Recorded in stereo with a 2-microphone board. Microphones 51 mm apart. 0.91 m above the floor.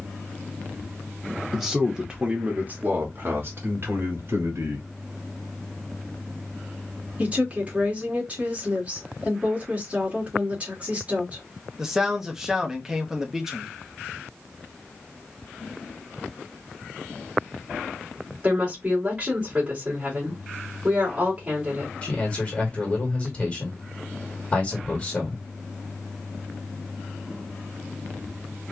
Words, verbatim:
And so the twenty-minute slot passed into infinity. He took it, raising it to his lips, and both were startled when the taxi stopped. The sounds of shouting came from the beaching. There must be elections for this in heaven. We are all candidates. She answers after a little hesitation. I suppose so.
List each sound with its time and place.
1.5 s a man speaking: centre (ahead or behind), 0.9 m; by 4.9 s 65° right (ahead or behind), 1.9 m
7.2 s a woman speaking: 30° right (ahead or behind), 1.8 m
11.8 s a man speaking: 10° right (ahead or behind), 1.0 m
18.4 s a woman speaking: 35° right (ahead or behind), 2.5 m
22.0 s a man speaking: 25° left (ahead or behind), 1.5 m